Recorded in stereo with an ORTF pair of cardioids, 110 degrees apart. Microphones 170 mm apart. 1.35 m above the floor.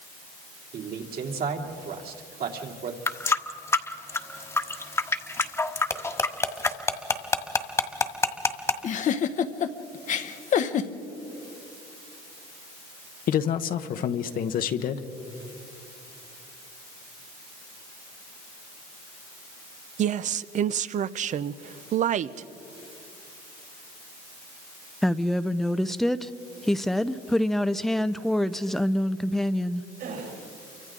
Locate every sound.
0.7 s a man speaking: 60° right, 3 m
3.1 s a running tap: 15° left, 1.2 m
5.9 s cutlery clinking: 15° left, 1.6 m
8.8 s a giggle: 45° left, 0.9 m
13.3 s a man speaking: 60° left, 1.0 m
20.0 s a woman speaking: 45° right, 0.6 m
25.0 s a woman speaking: straight ahead, 0.6 m
30.0 s a gasp: 70° right, 7 m